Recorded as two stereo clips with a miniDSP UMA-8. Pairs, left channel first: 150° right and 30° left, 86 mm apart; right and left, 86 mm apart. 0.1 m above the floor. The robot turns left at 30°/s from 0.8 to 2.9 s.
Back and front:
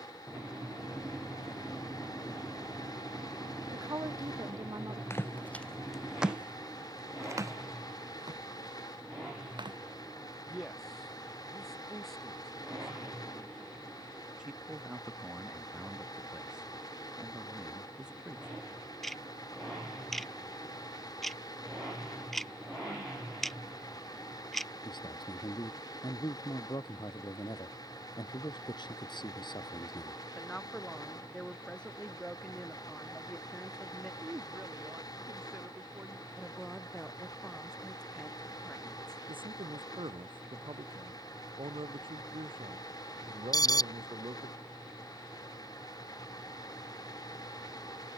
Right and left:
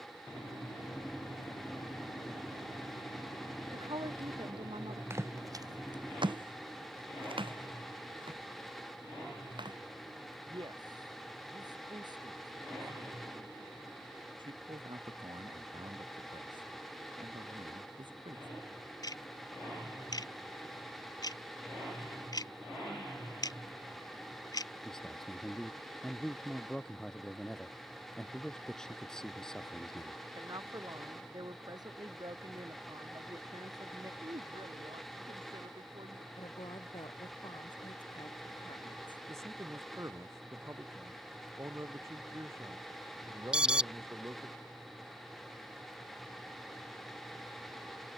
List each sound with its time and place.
3.7 s a woman speaking: 80° left
5.1 s footsteps: 150° left; by 9.8 s 60° left
10.5 s a man speaking: 125° left
14.4 s a man speaking: 110° left
19.0 s ticking: 65° right
24.8 s a man speaking: 175° right
30.4 s a woman speaking: 130° left
34.2 s a woman speaking: 95° left
36.4 s a woman speaking: 70° right
39.3 s a man speaking: 35° left
43.5 s an alarm: 170° left